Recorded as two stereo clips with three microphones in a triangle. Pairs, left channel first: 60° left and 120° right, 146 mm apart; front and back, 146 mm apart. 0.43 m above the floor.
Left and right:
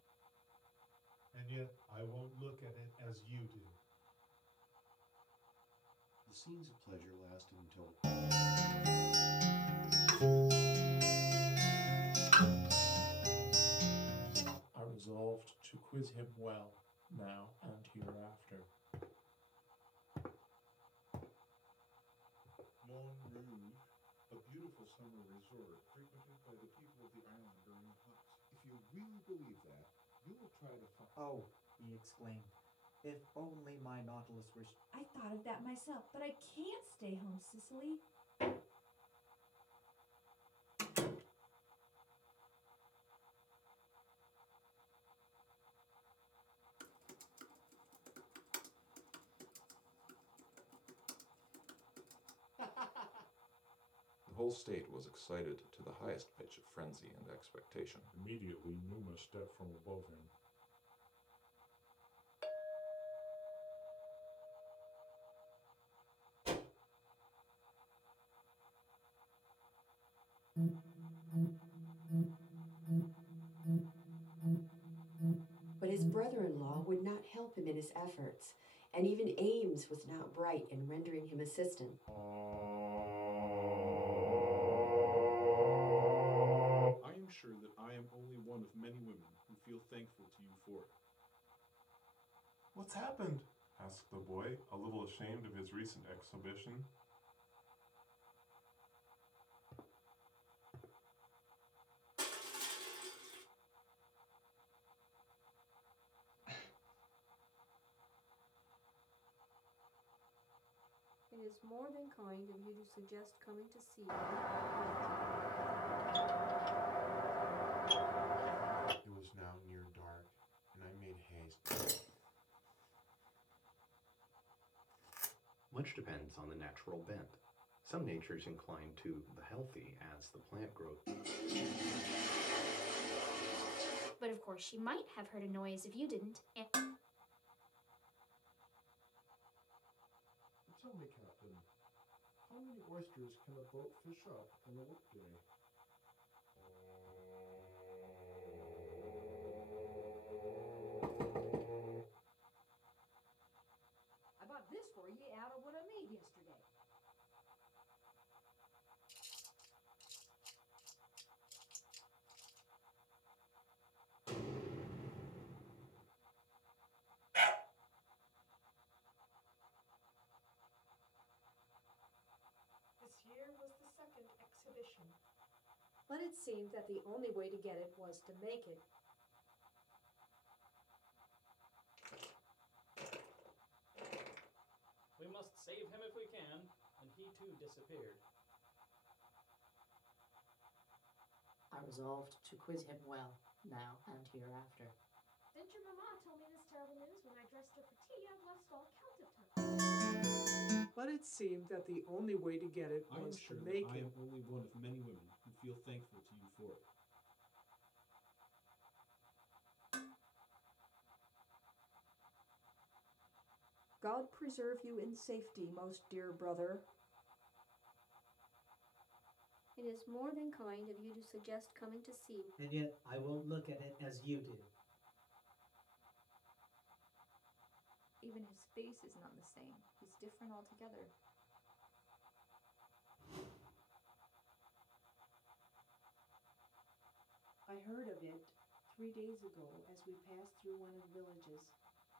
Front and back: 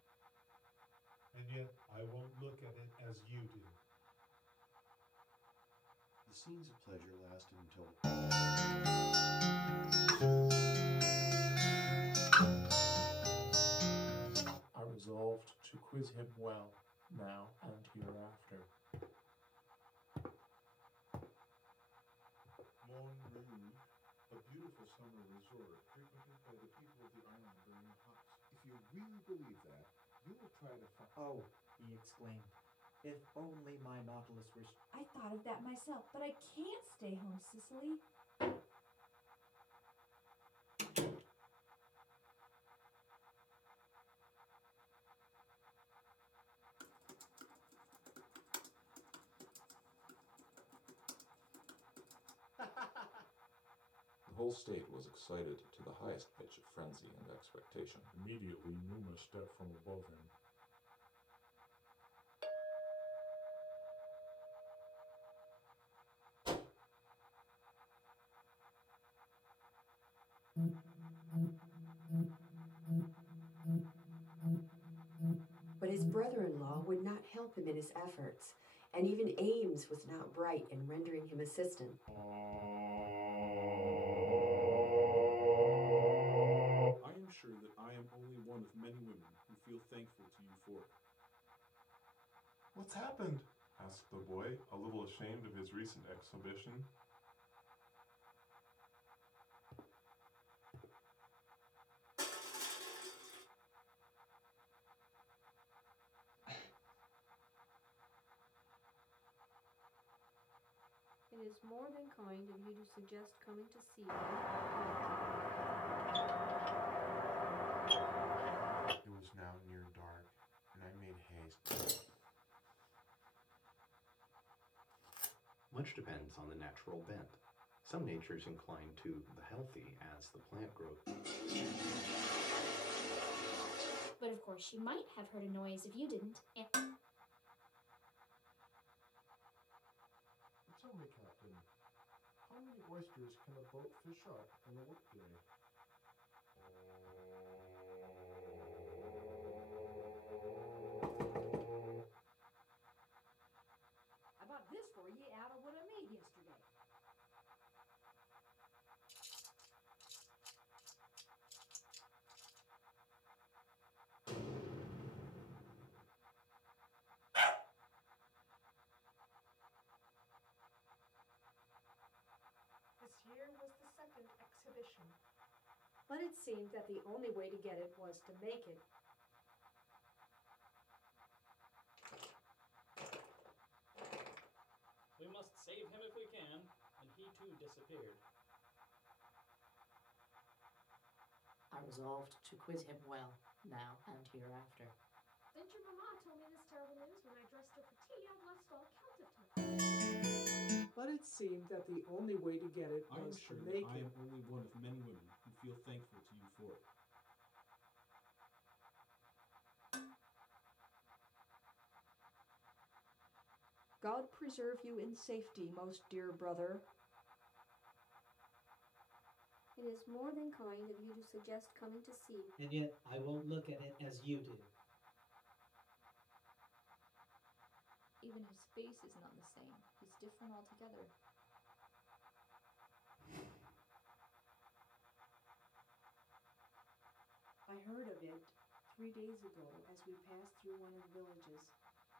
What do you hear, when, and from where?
1.3 s a man speaking: 160° right, 2.0 m
6.3 s a man speaking: 30° left, 2 m
8.0 s a guitar: 85° right, 0.8 m
14.7 s a woman speaking: 55° left, 1.8 m
18.0 s footsteps: 170° right, 1.6 m; by 23.5 s 55° left, 2.5 m
22.8 s a man speaking: 45° left, 2 m
28.5 s a man speaking: 55° left, 2 m
31.2 s a man speaking: 110° left, 1.1 m
34.9 s a woman speaking: 55° left, 1.8 m
38.4 s hammering: 50° left, 1.1 m
40.8 s a door slam: 175° left, 0.9 m
46.8 s typing on a keyboard: 130° right, 0.9 m
52.6 s laughter: 65° left, 2.5 m
54.3 s a man speaking: 30° right, 1.0 m
58.1 s a man speaking: 35° left, 1.1 m
62.4 s a clink: 125° left, 1.1 m
66.5 s a whoosh: 140° right, 1.3 m
70.6 s an alarm: 25° right, 1.5 m
75.8 s a woman speaking: 65° left, 2.0 m
82.1 s singing: 175° left, 1.3 m
87.0 s a man speaking: 135° left, 0.9 m
92.8 s a man speaking: 65° right, 1.5 m
99.7 s footsteps: 120° left, 0.8 m; by 100.9 s 175° left, 1.1 m
102.2 s crushing: 135° right, 1.5 m
106.3 s breathing: 55° left, 1.7 m
111.3 s a woman speaking: 115° right, 0.8 m
114.1 s a doorbell: 70° left, 1.3 m
119.0 s a man speaking: 70° left, 2.5 m
121.7 s tearing paper: 5° left, 0.8 m
125.7 s a man speaking: 60° right, 1.3 m
131.1 s a toilet flushing: 65° left, 2 m
134.2 s a woman speaking: 35° right, 1.0 m
136.7 s dishes clattering: 170° right, 0.8 m
140.7 s a man speaking: 60° left, 2.5 m
146.6 s singing: 45° left, 2 m
151.0 s knocking: 95° right, 0.9 m
154.4 s a woman speaking: 115° left, 0.9 m
159.1 s chewing: 45° left, 1.9 m
164.3 s an explosion: 40° left, 1.8 m
167.3 s a dog barking: 125° right, 1.3 m
173.0 s a woman speaking: 95° right, 1.7 m
176.1 s a woman speaking: 75° right, 1.0 m
182.0 s a crack: 45° left, 2 m
185.2 s a man speaking: 10° left, 1.3 m
191.7 s a woman speaking: 90° left, 1.3 m
195.5 s a woman speaking: 85° left, 2 m
199.6 s a guitar: straight behind, 0.6 m
201.0 s a woman speaking: 30° right, 0.9 m
203.1 s a man speaking: 35° left, 3 m
209.9 s dishes clattering: 155° right, 1.0 m
214.0 s a woman speaking: 110° right, 0.8 m
219.8 s a woman speaking: 25° right, 1.0 m
222.6 s a man speaking: straight behind, 1.9 m
228.2 s a woman speaking: 5° left, 0.8 m
233.2 s a whoosh: 160° right, 1.5 m
237.7 s a woman speaking: 35° left, 2 m